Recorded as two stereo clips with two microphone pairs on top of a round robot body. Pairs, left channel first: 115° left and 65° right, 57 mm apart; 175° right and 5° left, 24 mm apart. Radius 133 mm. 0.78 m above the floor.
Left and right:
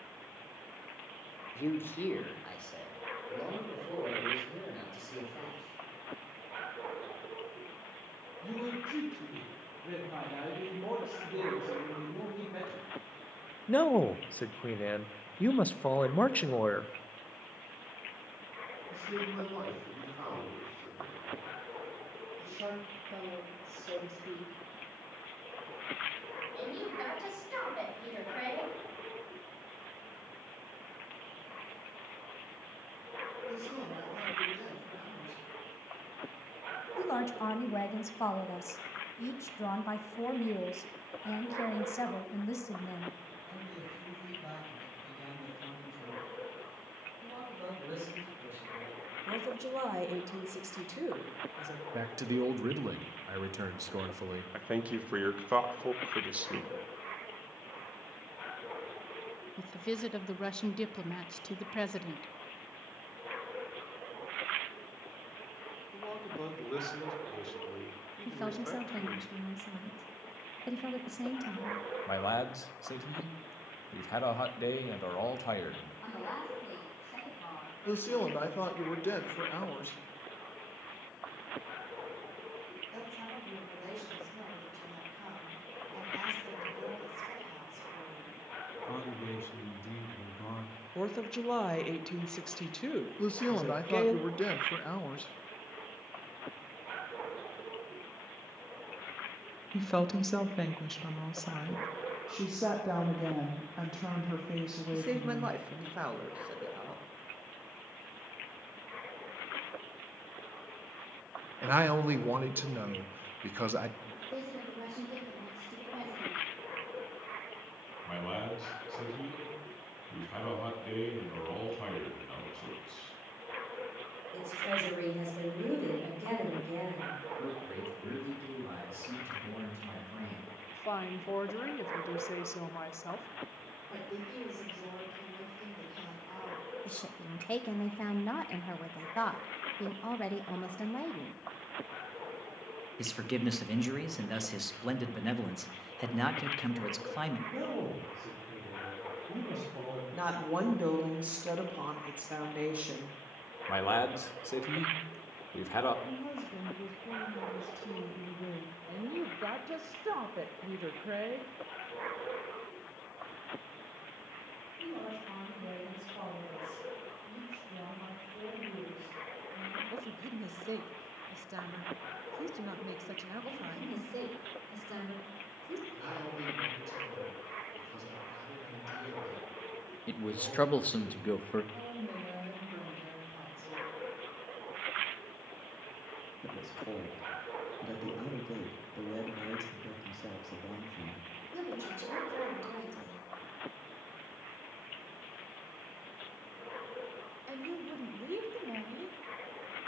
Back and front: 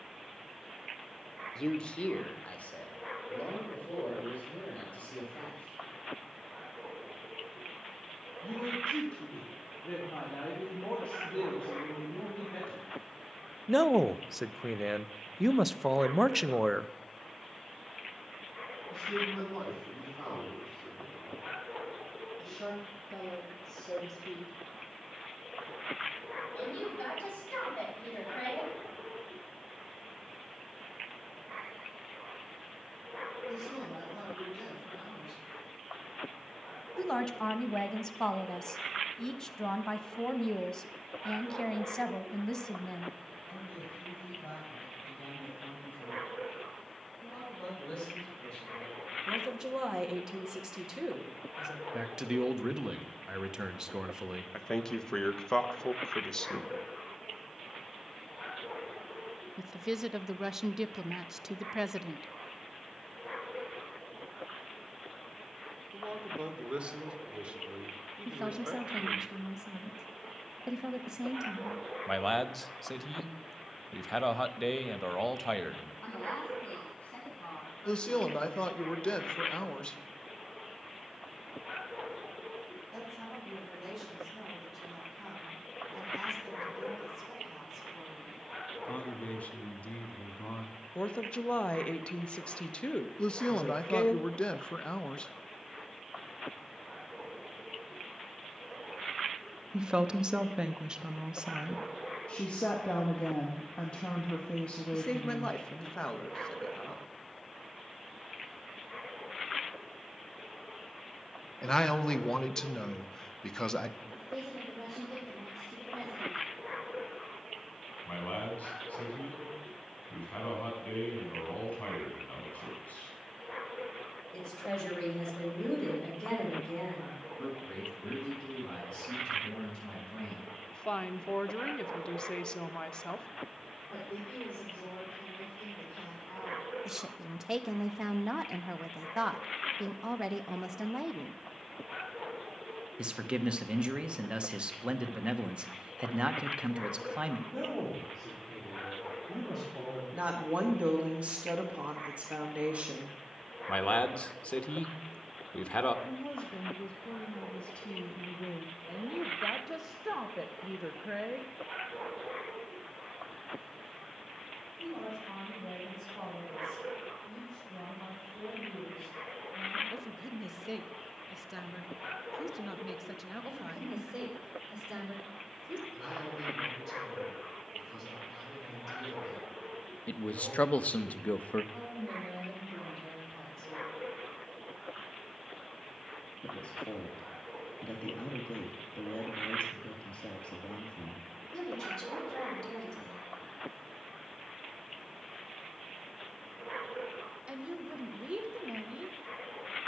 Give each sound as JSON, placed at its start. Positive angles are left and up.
{"t": 1.6, "sound": "a man speaking", "azimuth_deg": 125, "distance_m": 1.0}
{"t": 8.4, "sound": "a woman speaking", "azimuth_deg": -135, "distance_m": 2.5}
{"t": 13.7, "sound": "a man speaking", "azimuth_deg": 75, "distance_m": 0.5}
{"t": 18.9, "sound": "a man speaking", "azimuth_deg": -100, "distance_m": 8.0}
{"t": 22.4, "sound": "a woman speaking", "azimuth_deg": -95, "distance_m": 2.0}
{"t": 26.6, "sound": "a woman speaking", "azimuth_deg": -140, "distance_m": 6.5}
{"t": 33.5, "sound": "a woman speaking", "azimuth_deg": -100, "distance_m": 5.0}
{"t": 37.0, "sound": "a woman speaking", "azimuth_deg": 125, "distance_m": 1.2}
{"t": 43.5, "sound": "a man speaking", "azimuth_deg": -155, "distance_m": 7.0}
{"t": 47.2, "sound": "a man speaking", "azimuth_deg": -120, "distance_m": 4.5}
{"t": 49.3, "sound": "a woman speaking", "azimuth_deg": -55, "distance_m": 1.8}
{"t": 51.9, "sound": "a man speaking", "azimuth_deg": -55, "distance_m": 0.8}
{"t": 54.5, "sound": "a man speaking", "azimuth_deg": -120, "distance_m": 1.0}
{"t": 59.6, "sound": "a woman speaking", "azimuth_deg": 50, "distance_m": 0.5}
{"t": 65.9, "sound": "a man speaking", "azimuth_deg": 35, "distance_m": 1.5}
{"t": 68.2, "sound": "a woman speaking", "azimuth_deg": 5, "distance_m": 1.0}
{"t": 72.1, "sound": "a man speaking", "azimuth_deg": 100, "distance_m": 0.9}
{"t": 76.0, "sound": "a woman speaking", "azimuth_deg": 170, "distance_m": 1.7}
{"t": 77.8, "sound": "a woman speaking", "azimuth_deg": 155, "distance_m": 1.2}
{"t": 82.9, "sound": "a woman speaking", "azimuth_deg": -80, "distance_m": 7.0}
{"t": 88.8, "sound": "a man speaking", "azimuth_deg": 165, "distance_m": 1.6}
{"t": 91.0, "sound": "a woman speaking", "azimuth_deg": -165, "distance_m": 0.8}
{"t": 93.2, "sound": "a woman speaking", "azimuth_deg": 180, "distance_m": 0.5}
{"t": 99.7, "sound": "a woman speaking", "azimuth_deg": 30, "distance_m": 0.9}
{"t": 102.3, "sound": "a woman speaking", "azimuth_deg": -140, "distance_m": 1.6}
{"t": 104.9, "sound": "a man speaking", "azimuth_deg": -125, "distance_m": 1.3}
{"t": 111.6, "sound": "a man speaking", "azimuth_deg": -115, "distance_m": 0.7}
{"t": 114.1, "sound": "a woman speaking", "azimuth_deg": -85, "distance_m": 2.5}
{"t": 118.0, "sound": "a man speaking", "azimuth_deg": -165, "distance_m": 4.5}
{"t": 124.3, "sound": "a woman speaking", "azimuth_deg": -110, "distance_m": 4.5}
{"t": 127.4, "sound": "a man speaking", "azimuth_deg": -115, "distance_m": 6.0}
{"t": 130.7, "sound": "a woman speaking", "azimuth_deg": 140, "distance_m": 0.8}
{"t": 133.9, "sound": "a woman speaking", "azimuth_deg": -155, "distance_m": 3.5}
{"t": 136.8, "sound": "a woman speaking", "azimuth_deg": 60, "distance_m": 0.7}
{"t": 143.0, "sound": "a man speaking", "azimuth_deg": 15, "distance_m": 1.2}
{"t": 147.5, "sound": "a man speaking", "azimuth_deg": -90, "distance_m": 3.0}
{"t": 150.1, "sound": "a woman speaking", "azimuth_deg": -5, "distance_m": 1.5}
{"t": 153.7, "sound": "a man speaking", "azimuth_deg": 160, "distance_m": 1.0}
{"t": 156.1, "sound": "a woman speaking", "azimuth_deg": 155, "distance_m": 0.9}
{"t": 158.9, "sound": "a woman speaking", "azimuth_deg": -75, "distance_m": 0.7}
{"t": 164.8, "sound": "a woman speaking", "azimuth_deg": -90, "distance_m": 4.0}
{"t": 169.9, "sound": "a woman speaking", "azimuth_deg": -75, "distance_m": 0.9}
{"t": 173.4, "sound": "a woman speaking", "azimuth_deg": -50, "distance_m": 3.0}
{"t": 175.9, "sound": "a man speaking", "azimuth_deg": -80, "distance_m": 7.5}
{"t": 180.1, "sound": "a man speaking", "azimuth_deg": 180, "distance_m": 0.7}
{"t": 181.7, "sound": "a woman speaking", "azimuth_deg": -110, "distance_m": 3.5}
{"t": 186.4, "sound": "a man speaking", "azimuth_deg": -155, "distance_m": 1.5}
{"t": 191.5, "sound": "a woman speaking", "azimuth_deg": -110, "distance_m": 2.5}
{"t": 197.5, "sound": "a woman speaking", "azimuth_deg": -25, "distance_m": 1.3}